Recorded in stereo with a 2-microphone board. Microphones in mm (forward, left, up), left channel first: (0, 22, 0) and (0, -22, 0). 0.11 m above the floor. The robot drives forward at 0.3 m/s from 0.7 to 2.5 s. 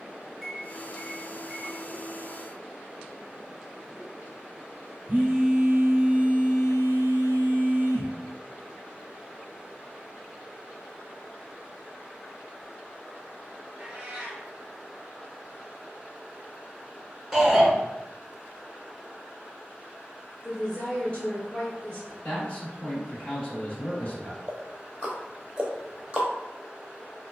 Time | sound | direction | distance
0.4 | a microwave | 5° left (ahead or behind) | 1.0 m
5.1 | a phone buzzing | 35° right (ahead or behind) | 1.1 m
13.8 | a cat meowing | 25° right (ahead or behind) | 0.8 m
17.3 | a shout | 15° right (ahead or behind) | 1.4 m
20.4 | a woman speaking | 25° left (ahead or behind) | 1.5 m
22.2 | a man speaking | 25° left (ahead or behind) | 2.0 m
24.5 | ticking | 25° right (ahead or behind) | 0.9 m